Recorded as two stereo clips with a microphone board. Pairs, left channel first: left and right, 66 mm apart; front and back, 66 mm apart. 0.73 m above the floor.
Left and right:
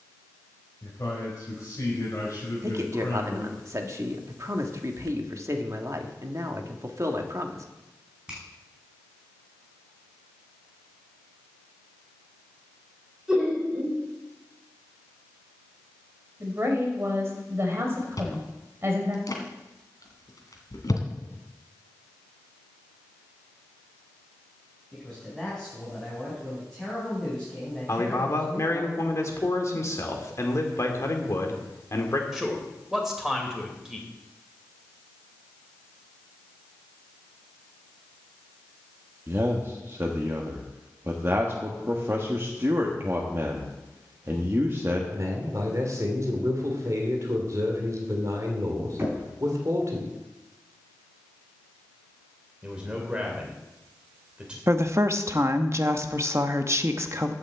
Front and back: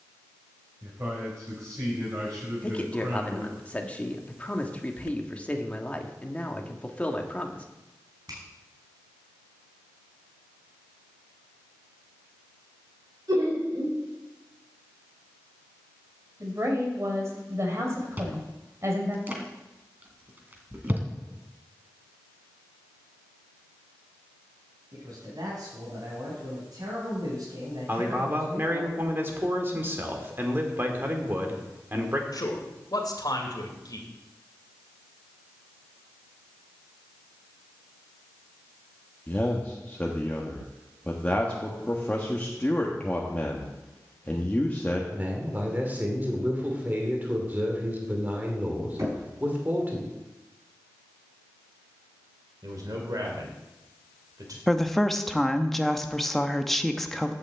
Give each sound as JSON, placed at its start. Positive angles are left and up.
{"t": 0.8, "sound": "a man speaking", "azimuth_deg": 135, "distance_m": 4.0}
{"t": 2.6, "sound": "a man speaking", "azimuth_deg": -65, "distance_m": 1.5}
{"t": 8.3, "sound": "a finger snap", "azimuth_deg": -165, "distance_m": 5.0}
{"t": 13.3, "sound": "laughter", "azimuth_deg": -165, "distance_m": 3.0}
{"t": 16.4, "sound": "a woman speaking", "azimuth_deg": -135, "distance_m": 3.0}
{"t": 18.2, "sound": "chewing", "azimuth_deg": 115, "distance_m": 2.5}
{"t": 24.9, "sound": "a man speaking", "azimuth_deg": 180, "distance_m": 4.0}
{"t": 27.9, "sound": "a man speaking", "azimuth_deg": 125, "distance_m": 2.0}
{"t": 32.3, "sound": "a man speaking", "azimuth_deg": -5, "distance_m": 2.5}
{"t": 39.3, "sound": "a man speaking", "azimuth_deg": -60, "distance_m": 1.3}
{"t": 45.1, "sound": "a man speaking", "azimuth_deg": -120, "distance_m": 2.5}
{"t": 49.0, "sound": "knocking", "azimuth_deg": -140, "distance_m": 4.5}
{"t": 52.6, "sound": "a man speaking", "azimuth_deg": -160, "distance_m": 2.5}
{"t": 54.7, "sound": "a woman speaking", "azimuth_deg": -85, "distance_m": 0.9}